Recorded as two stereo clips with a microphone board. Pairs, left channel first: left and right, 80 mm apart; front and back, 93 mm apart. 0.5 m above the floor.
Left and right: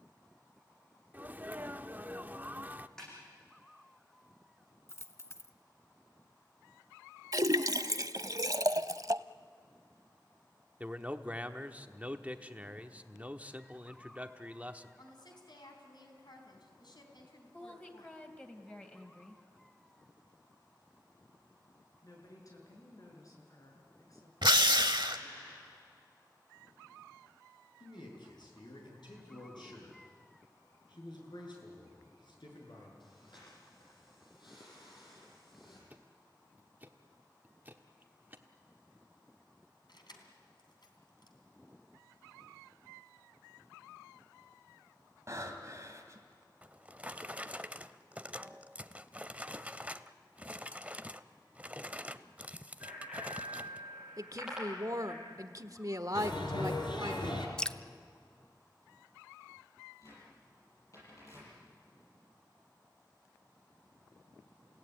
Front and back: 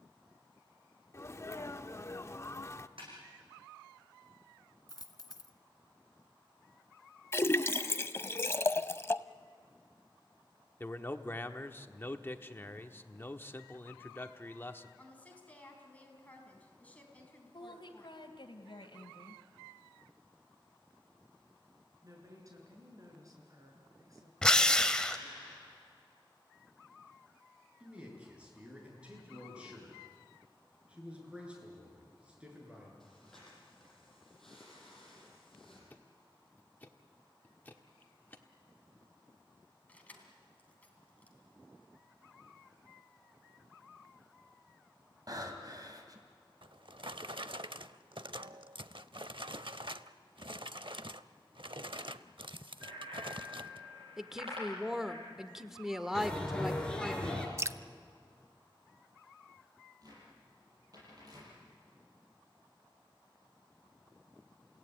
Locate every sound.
1.1 s a sneeze: 35° right, 0.8 m
3.0 s a snare drum: 170° left, 8.5 m
4.9 s a dropped coin: 40° left, 1.0 m
7.3 s a splash: 60° right, 0.6 m
10.8 s a man speaking: 40° right, 1.0 m
15.0 s a woman speaking: 75° left, 4.5 m
17.5 s a woman speaking: 20° left, 2.5 m
22.0 s a woman speaking: 130° left, 6 m
24.4 s a drill: 80° right, 0.8 m
27.8 s a man speaking: 100° left, 8 m
33.0 s breathing: 85° left, 7 m
35.9 s ticking: 50° right, 1.4 m
39.9 s keys jangling: 75° left, 3 m
45.3 s breathing: 140° right, 2.5 m
46.6 s a drawer: 160° right, 0.6 m
52.8 s a bicycle bell: 175° right, 9 m
54.2 s a woman speaking: 95° right, 1.2 m
56.1 s a bell: 80° left, 3.5 m
57.6 s dripping: 160° left, 0.5 m
60.0 s a cupboard door: 135° left, 9.5 m